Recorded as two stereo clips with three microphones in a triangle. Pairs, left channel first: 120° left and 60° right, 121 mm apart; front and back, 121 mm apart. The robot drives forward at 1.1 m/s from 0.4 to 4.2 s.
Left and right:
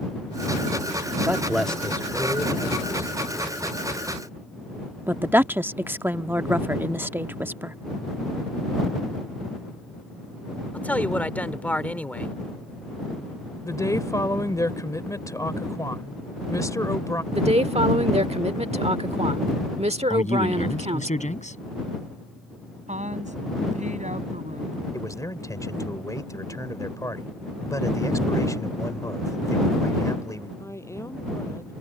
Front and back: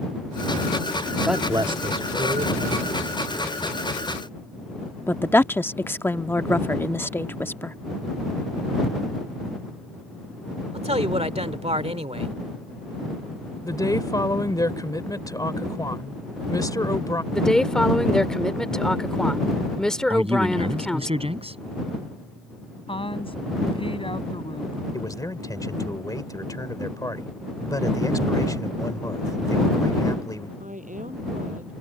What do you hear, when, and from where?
1.2 s a man speaking: 85° right; by 3.1 s 175° right
5.1 s a woman speaking: 25° right
10.7 s a man speaking: 165° right
13.6 s a woman speaking: 60° left
17.3 s a woman speaking: 85° right
20.1 s a man speaking: 140° left
22.9 s a woman speaking: 45° right
24.9 s a man speaking: 60° left
30.6 s a woman speaking: 170° right